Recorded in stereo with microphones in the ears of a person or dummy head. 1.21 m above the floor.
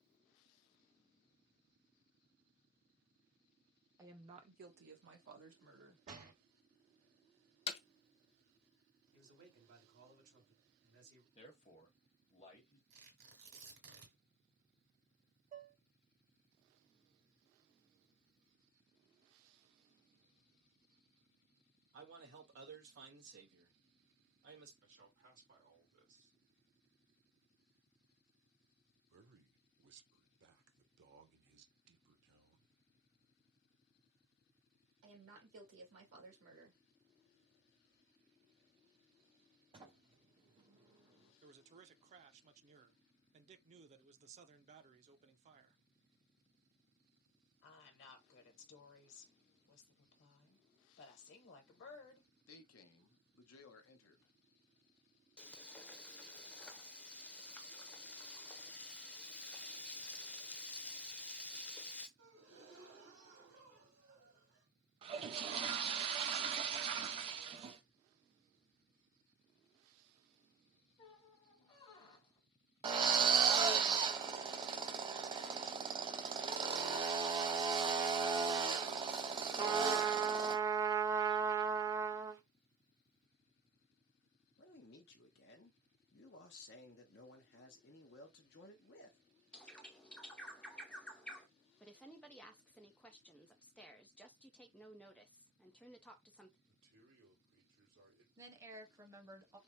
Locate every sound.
4.0 s a woman speaking: 15° right (ahead or behind), 0.9 m; by 6.0 s 80° right, 1.7 m
6.1 s a door slam: 35° right (ahead or behind), 0.8 m
7.7 s hammering: 40° left (ahead or behind), 0.6 m
9.1 s a man speaking: 75° right (ahead or behind), 1.9 m
11.3 s a man speaking: 25° left (ahead or behind), 1.2 m
12.9 s tearing paper: 60° right (ahead or behind), 1.9 m
15.5 s dishes clattering: 35° right (ahead or behind), 0.8 m
21.9 s a man speaking: 60° right (ahead or behind), 1.5 m
24.8 s a man speaking: 70° right (ahead or behind), 1.6 m
29.1 s a man speaking: 65° right (ahead or behind), 1.0 m
35.0 s a woman speaking: 80° right, 1.7 m
39.7 s a sliding door: 25° right (ahead or behind), 0.9 m
41.4 s a man speaking: 40° right (ahead or behind), 0.6 m
47.6 s a woman speaking: 70° left (ahead or behind), 1.1 m
52.5 s a man speaking: 80° left, 0.7 m
55.4 s frying: 10° left (ahead or behind), 0.5 m
62.2 s a gasp: 75° right (ahead or behind), 1.9 m
65.0 s a toilet flushing: 35° right (ahead or behind), 0.6 m
71.0 s a squeak: 30° left (ahead or behind), 1.1 m
72.8 s a drill: 30° right (ahead or behind), 0.7 m
79.6 s a trumpet: 20° right (ahead or behind), 0.6 m
84.6 s a man speaking: 50° left (ahead or behind), 0.7 m
89.5 s a bird: centre (ahead or behind), 0.6 m
91.8 s a woman speaking: 5° left (ahead or behind), 0.7 m
96.7 s a man speaking: 70° right (ahead or behind), 1.7 m
98.4 s a woman speaking: 20° right (ahead or behind), 0.8 m